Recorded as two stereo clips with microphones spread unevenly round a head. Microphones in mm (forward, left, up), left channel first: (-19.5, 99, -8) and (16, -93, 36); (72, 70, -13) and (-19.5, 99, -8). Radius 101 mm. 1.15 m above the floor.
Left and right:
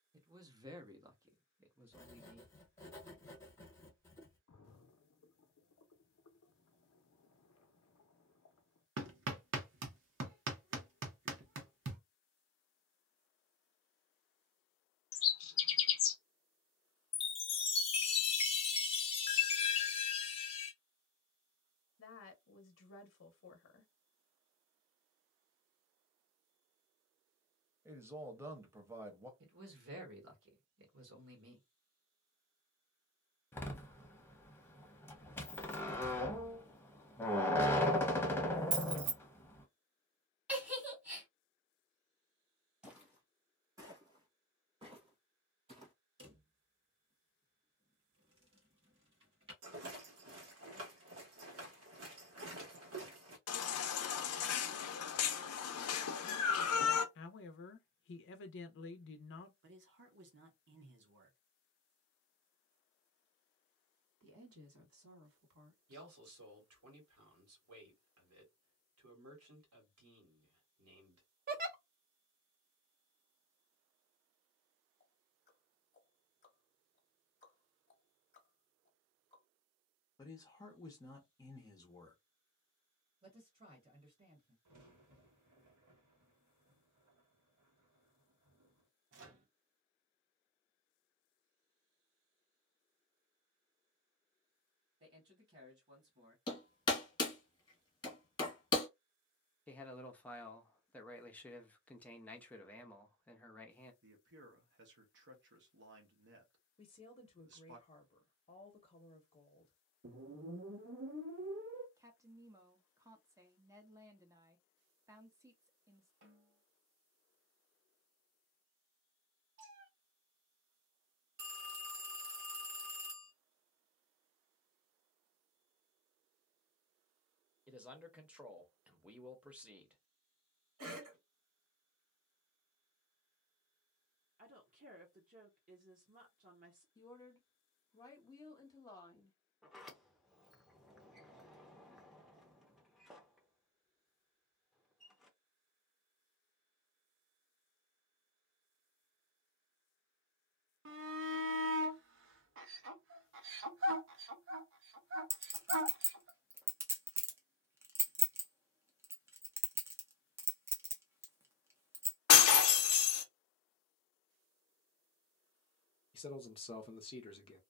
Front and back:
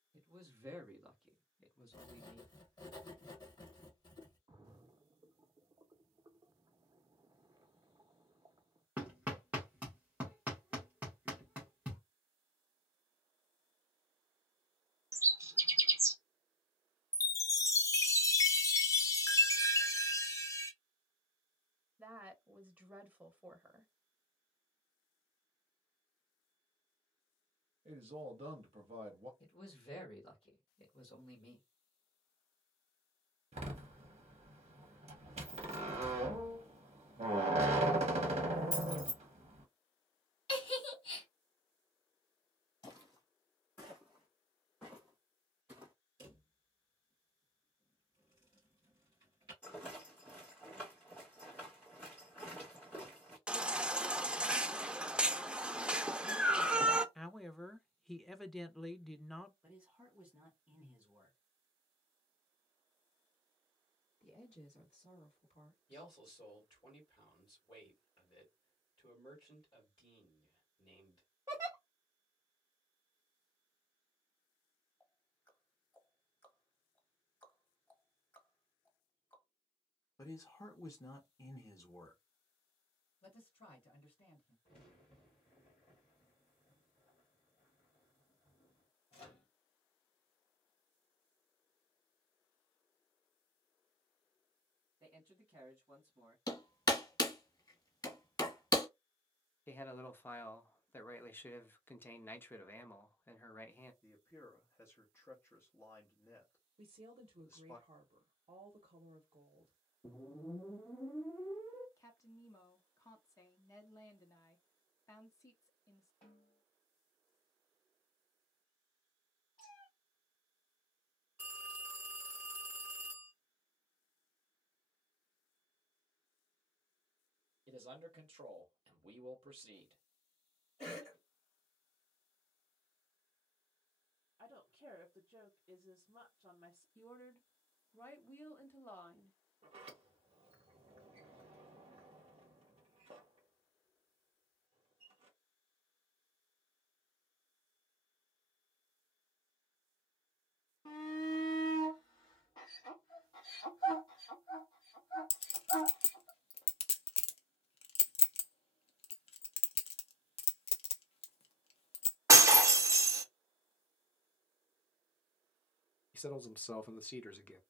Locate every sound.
0.1 s a man speaking: 160° right, 0.8 m; by 2.5 s 15° left, 0.9 m
1.9 s writing: 25° left, 0.9 m
4.5 s a splash: 120° left, 0.6 m
9.0 s hammering: 115° right, 0.7 m
15.1 s a bird: 100° left, 0.5 m
17.1 s a chime: 35° left, 0.5 m
22.0 s a woman speaking: 90° left, 0.6 m
27.9 s a man speaking: 165° right, 0.8 m
29.4 s a man speaking: 55° right, 1.2 m
33.5 s a door slam: straight behind, 0.7 m
38.7 s keys jangling: 105° right, 1.0 m
40.5 s a giggle: 5° right, 1.1 m
42.8 s footsteps: 15° right, 1.3 m; by 45.9 s 125° right, 1.8 m
46.2 s a drawer: 140° right, 1.1 m
49.6 s a rattle: 100° right, 1.2 m
53.5 s a baby crying: 85° left, 0.5 m
57.1 s a woman speaking: 70° left, 0.5 m
59.6 s a man speaking: 115° right, 0.9 m
64.2 s a woman speaking: 60° right, 1.5 m
65.9 s a man speaking: 75° right, 1.5 m
71.5 s a giggle: 130° right, 0.5 m
75.0 s ticking: 45° left, 1.1 m
80.2 s a man speaking: 35° left, 0.6 m
83.2 s a man speaking: 15° right, 0.9 m
84.7 s a crack: 75° right, 1.2 m
89.1 s a microwave: 50° right, 0.8 m
95.0 s a man speaking: 135° right, 1.2 m
96.5 s hammering: 30° left, 1.1 m
99.7 s a man speaking: 35° left, 0.6 m
104.0 s a man speaking: 80° right, 0.8 m
106.8 s a woman speaking: 150° left, 0.7 m
110.0 s a whoosh: 85° right, 1.1 m
112.0 s a woman speaking: 5° left, 0.7 m
116.2 s a snare drum: 70° right, 1.6 m
119.6 s a cat meowing: 75° right, 1.1 m
121.4 s a phone ringing: 120° right, 1.0 m
127.7 s a man speaking: 170° right, 0.7 m
130.8 s a cough: 60° right, 1.6 m
134.4 s a woman speaking: 130° right, 0.8 m
136.9 s a woman speaking: 40° left, 0.9 m
139.6 s a sliding door: 165° right, 0.5 m
150.8 s a shout: 60° right, 0.7 m
155.3 s a clink: 5° right, 0.5 m
162.3 s breaking glass: 110° left, 0.6 m
166.1 s a man speaking: 50° left, 0.5 m